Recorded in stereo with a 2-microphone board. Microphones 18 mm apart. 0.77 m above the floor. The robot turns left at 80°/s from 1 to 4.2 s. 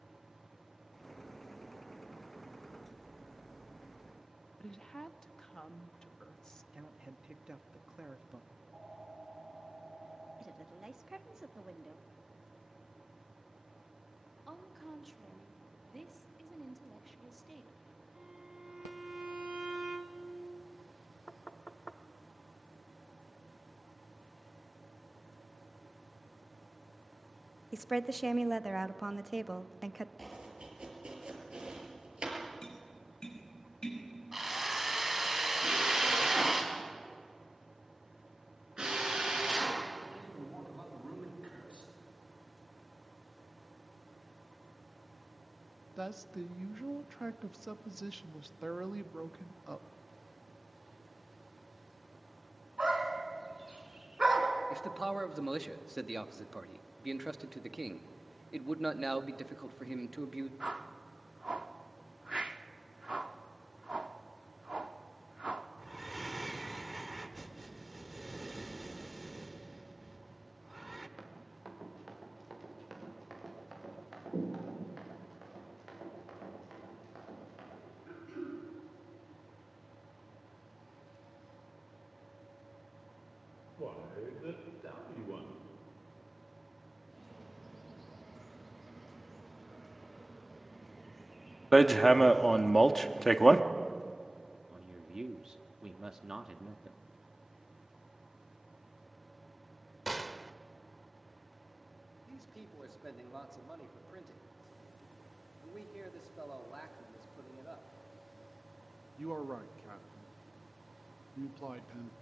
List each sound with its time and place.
4.6 s a woman speaking: 40° left (ahead or behind), 0.9 m
6.7 s a man speaking: 50° right (ahead or behind), 0.8 m
8.5 s a phone ringing: 55° right (ahead or behind), 6 m
10.4 s a woman speaking: 35° right (ahead or behind), 1.1 m
14.5 s a woman speaking: 5° left (ahead or behind), 1.7 m
18.1 s a violin: 65° right (ahead or behind), 3 m
21.3 s knocking: 45° left (ahead or behind), 0.9 m
27.7 s a woman speaking: 5° right (ahead or behind), 0.8 m
30.2 s chopping: 70° right (ahead or behind), 6 m
32.6 s tapping: 50° left (ahead or behind), 6 m
34.3 s a drill: 20° right (ahead or behind), 4.5 m
35.6 s a drill: 60° right (ahead or behind), 9.5 m
40.0 s a man speaking: 70° right (ahead or behind), 6 m
46.0 s a woman speaking: 10° right (ahead or behind), 0.7 m
52.8 s a dog barking: 65° right (ahead or behind), 3.5 m
54.7 s a man speaking: 20° right (ahead or behind), 1.1 m
60.6 s a whoosh: 80° right, 0.9 m
65.8 s breathing: 5° right (ahead or behind), 1.3 m
71.2 s running footsteps: 65° right (ahead or behind), 4 m; by 77.8 s 45° right (ahead or behind), 12 m
78.1 s throat clearing: 40° left (ahead or behind), 9.5 m
83.8 s a man speaking: 70° left (ahead or behind), 2.5 m
87.1 s a bird: 70° left (ahead or behind), 7 m
91.7 s hammering: 20° left (ahead or behind), 1.1 m
94.7 s a man speaking: 40° right (ahead or behind), 0.9 m
100.1 s a gunshot: 15° left (ahead or behind), 1.1 m
102.3 s a man speaking: 5° left (ahead or behind), 2 m
109.2 s a man speaking: 10° right (ahead or behind), 0.7 m